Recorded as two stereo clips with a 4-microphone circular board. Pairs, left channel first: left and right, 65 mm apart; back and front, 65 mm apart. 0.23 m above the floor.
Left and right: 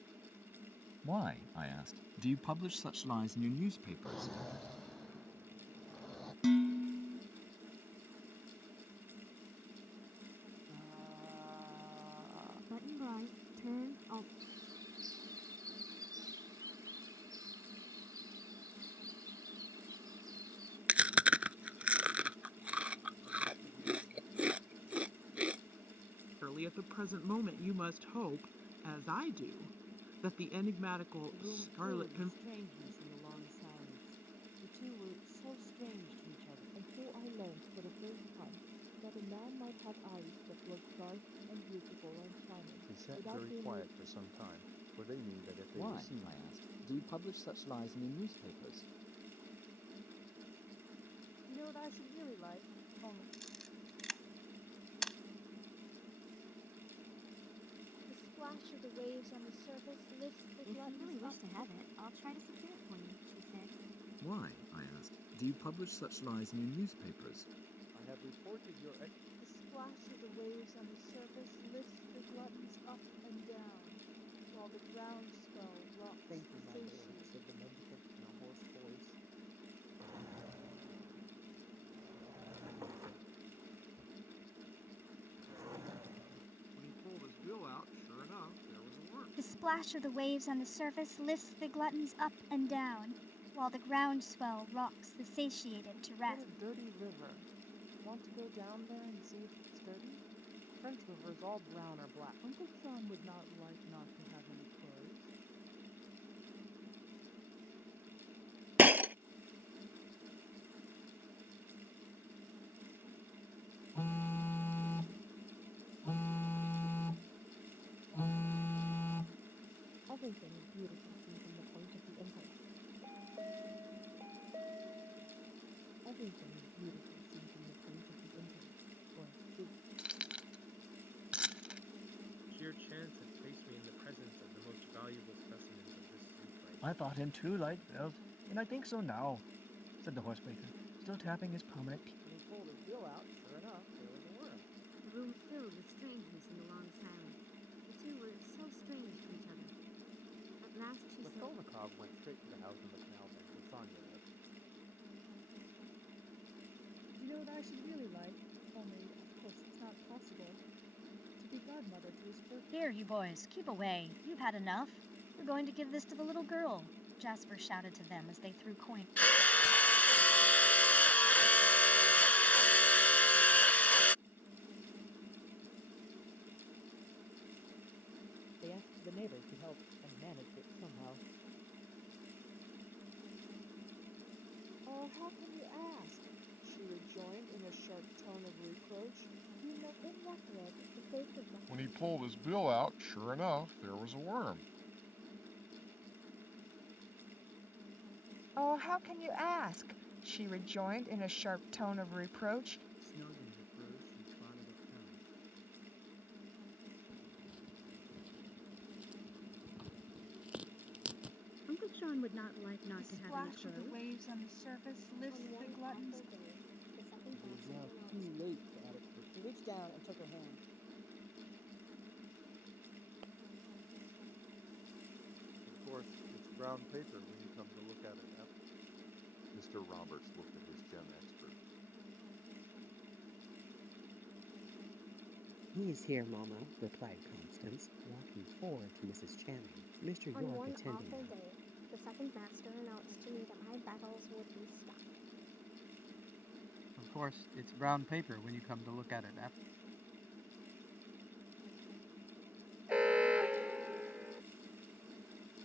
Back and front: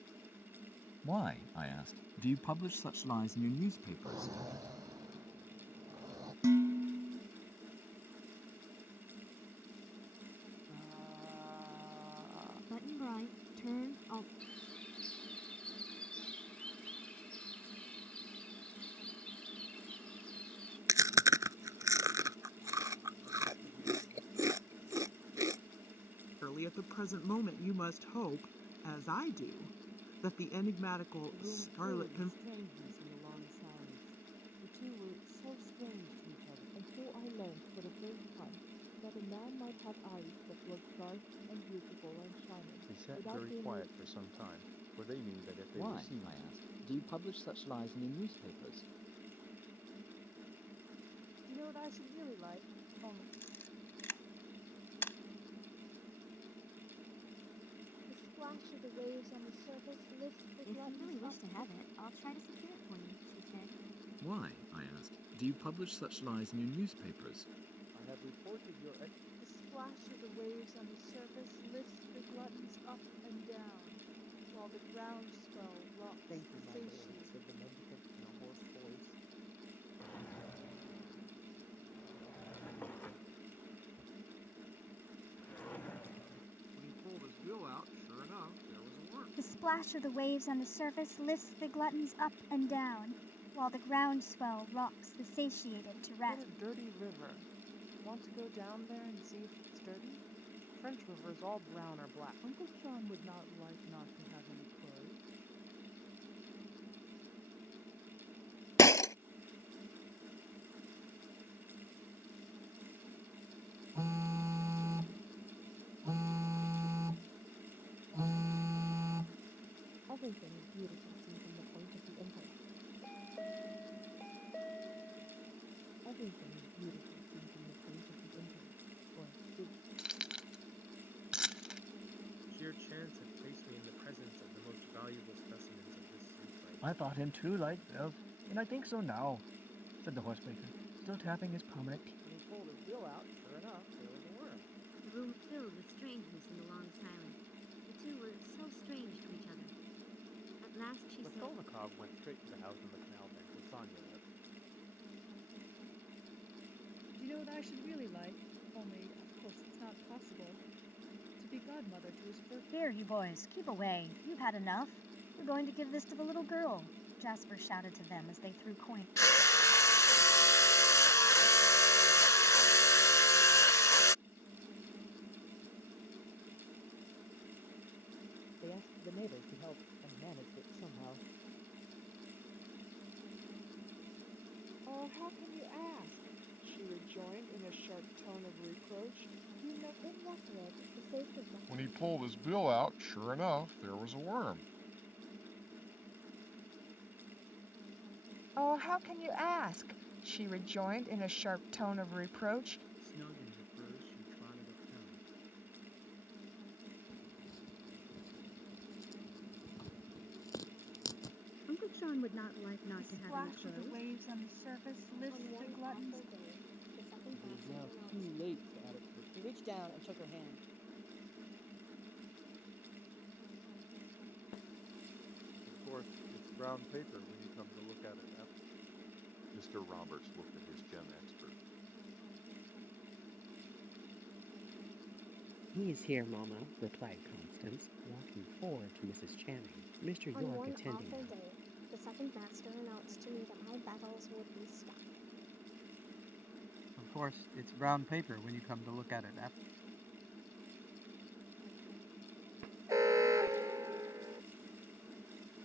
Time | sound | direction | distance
1.0 | a man speaking | 85° right | ?
4.0 | a drawer | 5° left | ?
6.4 | dishes clattering | 10° right | ?
10.7 | frying | 50° right | ?
12.7 | a woman speaking | 105° right | ?
14.4 | a bird | 105° right | ?
20.9 | chewing | 25° right | ?
26.4 | a woman speaking | 150° right | ?
31.3 | a woman speaking | 5° left | ?
36.8 | a woman speaking | 120° right | ?
42.9 | a man speaking | 70° right | ?
45.8 | a man speaking | 110° left | ?
51.5 | a woman speaking | 35° left | ?
53.3 | a camera shutter | 170° left | ?
58.1 | a woman speaking | straight ahead | ?
60.6 | a woman speaking | 140° right | ?
64.2 | a man speaking | 75° left | ?
67.9 | a man speaking | 20° right | ?
69.4 | a woman speaking | 90° left | ?
76.3 | a woman speaking | 130° right | ?
80.0 | a drawer | 115° right | ?
86.8 | a man speaking | 45° left | ?
89.4 | a woman speaking | straight behind | ?
96.3 | a woman speaking | 90° right | ?
102.4 | a woman speaking | 50° right | ?
108.8 | breaking glass | 150° right | ?
114.0 | a phone buzzing | 35° left | ?
120.1 | a woman speaking | 35° right | ?
123.0 | a chime | 100° right | ?
126.0 | a woman speaking | 120° right | ?
130.0 | keys jangling | 55° right | ?
132.5 | a man speaking | 40° right | ?
136.8 | a man speaking | 20° left | ?
142.2 | a man speaking | 55° right | ?
145.0 | a woman speaking | 105° right | ?
151.2 | a man speaking | 90° right | ?
157.2 | a woman speaking | 80° right | ?
162.7 | a woman speaking | straight behind | ?
169.2 | hammering | 150° left | ?
178.6 | a man speaking | 150° left | ?
184.9 | a woman speaking | 60° right | ?
190.0 | a woman speaking | 25° left | ?
191.7 | a man speaking | 50° right | ?
198.6 | a woman speaking | 45° right | ?
203.0 | a man speaking | 105° left | ?
207.1 | tearing paper | 160° right | ?
211.7 | a woman speaking | 145° left | ?
213.0 | a woman speaking | 20° left | ?
215.3 | a woman speaking | 105° left | ?
217.3 | a man speaking | 95° right | ?
219.3 | a man speaking | 85° left | ?
225.7 | a man speaking | 125° right | ?
229.5 | a man speaking | 80° left | ?
235.7 | a woman speaking | 65° right | ?
240.3 | a woman speaking | 25° right | ?
247.0 | a man speaking | 40° right | ?
252.9 | an alarm | 20° right | ?